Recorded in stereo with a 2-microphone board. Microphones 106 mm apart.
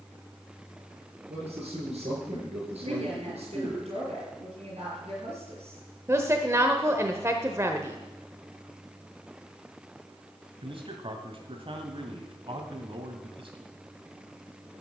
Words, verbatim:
What is the Susan supplement of this Vivian has to throw it, looking about your hostess. Most economical and effective remedy. Mister Crocker's profound grief oddly lowered the pistol.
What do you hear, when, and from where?
1.3 s a man speaking: 65° right (ahead or behind), 7 m
2.8 s a woman speaking: 70° right (ahead or behind), 6.5 m
6.1 s a woman speaking: 25° right (ahead or behind), 1.0 m
10.6 s a man speaking: 55° right (ahead or behind), 1.9 m